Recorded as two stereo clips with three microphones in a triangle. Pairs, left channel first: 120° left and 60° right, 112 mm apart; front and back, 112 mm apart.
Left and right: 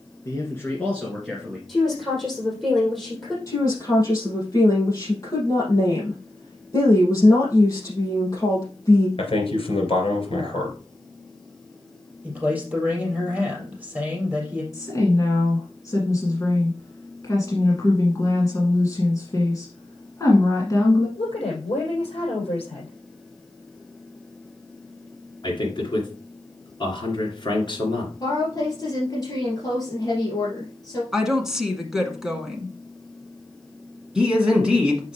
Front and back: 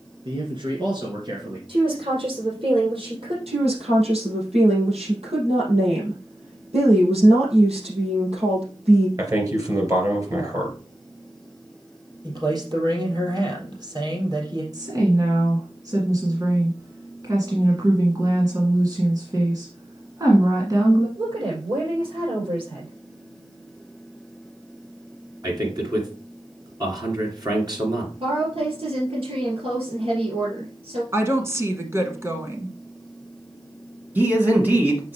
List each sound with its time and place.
0.2 s a man speaking: 170° left, 2 m; by 1.6 s 145° right, 2.5 m
1.7 s a woman speaking: 155° right, 3.5 m
3.5 s a woman speaking: 175° left, 4 m
9.2 s a man speaking: 130° left, 2.5 m
12.2 s a man speaking: 135° right, 3.5 m
14.7 s a woman speaking: 155° left, 1.6 m
21.2 s a woman speaking: 145° left, 5 m
25.4 s a man speaking: 145° left, 2.5 m
28.2 s a woman speaking: 170° left, 3 m
31.1 s a woman speaking: 145° right, 1.4 m
34.1 s a man speaking: 135° right, 1.6 m